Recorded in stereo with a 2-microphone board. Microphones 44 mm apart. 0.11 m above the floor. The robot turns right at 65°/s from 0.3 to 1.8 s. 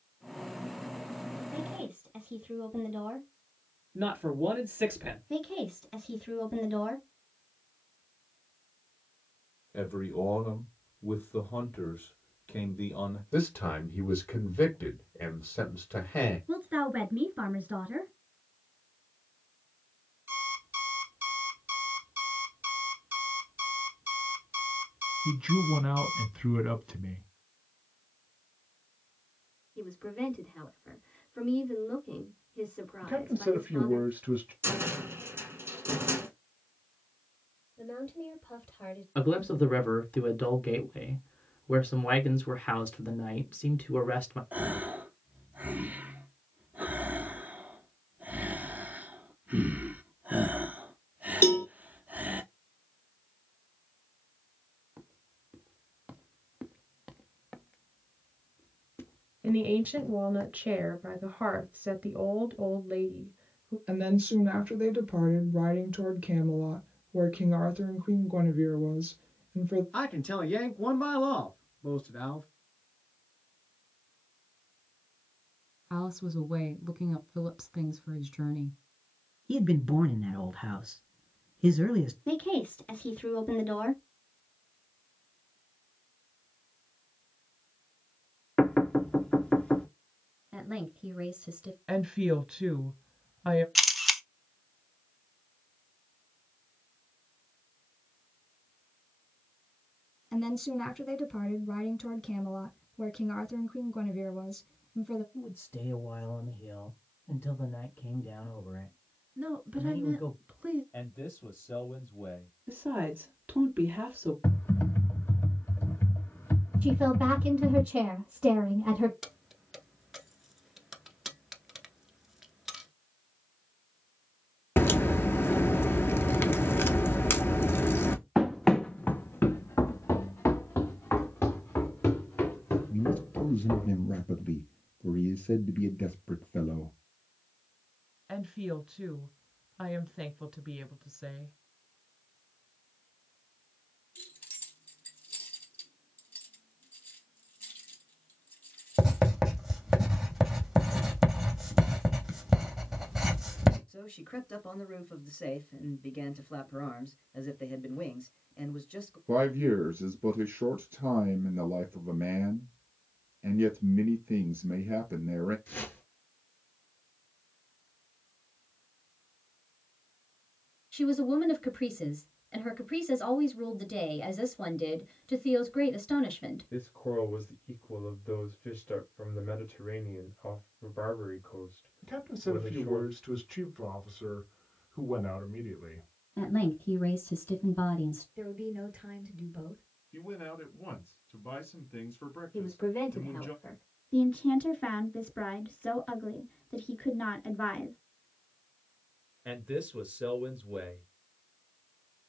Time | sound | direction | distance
1.5 | a woman speaking | 40° right (ahead or behind) | 2.5 m
4.0 | a man speaking | 40° right (ahead or behind) | 2.5 m
5.3 | a woman speaking | 5° left (ahead or behind) | 1.9 m
9.7 | a man speaking | 45° left (ahead or behind) | 3 m
13.3 | a man speaking | 55° left (ahead or behind) | 3 m
16.5 | a woman speaking | 35° right (ahead or behind) | 1.6 m
20.3 | an alarm clock | 45° right (ahead or behind) | 2 m
25.2 | a man speaking | 20° right (ahead or behind) | 1.2 m
29.8 | a woman speaking | 30° left (ahead or behind) | 1.7 m
33.0 | a man speaking | 35° right (ahead or behind) | 1.4 m
34.6 | a cupboard door | 60° right (ahead or behind) | 1.7 m
37.8 | a woman speaking | 55° left (ahead or behind) | 3.5 m
39.1 | a man speaking | 40° left (ahead or behind) | 1.6 m
44.5 | a gasp | 35° right (ahead or behind) | 0.6 m
51.4 | a cowbell | 70° left (ahead or behind) | 0.7 m
55.0 | footsteps | 40° right (ahead or behind) | 1.8 m
59.4 | a woman speaking | 35° right (ahead or behind) | 1.5 m
63.9 | a woman speaking | 30° right (ahead or behind) | 2.5 m
69.9 | a man speaking | 25° left (ahead or behind) | 1.2 m
75.9 | a woman speaking | 5° right (ahead or behind) | 1.1 m
79.5 | a man speaking | 15° right (ahead or behind) | 1.5 m
82.3 | a woman speaking | 35° left (ahead or behind) | 1.4 m
88.6 | knocking | 25° left (ahead or behind) | 1.4 m
90.5 | a woman speaking | 20° right (ahead or behind) | 1.1 m
91.9 | a woman speaking | 10° right (ahead or behind) | 1.1 m
93.8 | a camera shutter | centre (ahead or behind) | 0.6 m
100.3 | a woman speaking | 15° left (ahead or behind) | 1.5 m
105.3 | a man speaking | 55° left (ahead or behind) | 3 m
109.4 | a woman speaking | 35° right (ahead or behind) | 1.3 m
110.9 | a man speaking | 55° left (ahead or behind) | 3.5 m
112.7 | a woman speaking | 40° right (ahead or behind) | 3 m
114.4 | typing on a keyboard | 70° left (ahead or behind) | 3 m
116.8 | a woman speaking | 25° right (ahead or behind) | 2.5 m
119.2 | keys jangling | 5° right (ahead or behind) | 0.9 m
124.8 | a crack | 55° left (ahead or behind) | 0.7 m
128.3 | running footsteps | centre (ahead or behind) | 0.6 m
132.9 | a man speaking | 35° left (ahead or behind) | 2.5 m
138.3 | a woman speaking | 15° right (ahead or behind) | 1.1 m
144.2 | keys jangling | 45° left (ahead or behind) | 2 m
149.0 | writing | 5° right (ahead or behind) | 1.5 m
153.9 | a man speaking | 35° left (ahead or behind) | 1.9 m
159.3 | a man speaking | 55° right (ahead or behind) | 2 m
165.7 | a whoosh | 45° left (ahead or behind) | 1.3 m
170.9 | a woman speaking | 25° left (ahead or behind) | 1.8 m
176.7 | a man speaking | 40° left (ahead or behind) | 1.6 m
182.0 | a man speaking | 10° left (ahead or behind) | 1.9 m
186.4 | a woman speaking | 45° left (ahead or behind) | 3.5 m
188.4 | a woman speaking | 15° right (ahead or behind) | 2.5 m
190.1 | a man speaking | 55° left (ahead or behind) | 2.5 m
192.5 | a woman speaking | 55° left (ahead or behind) | 2.5 m
194.1 | a woman speaking | 30° left (ahead or behind) | 1.3 m
199.4 | a man speaking | 25° right (ahead or behind) | 1.5 m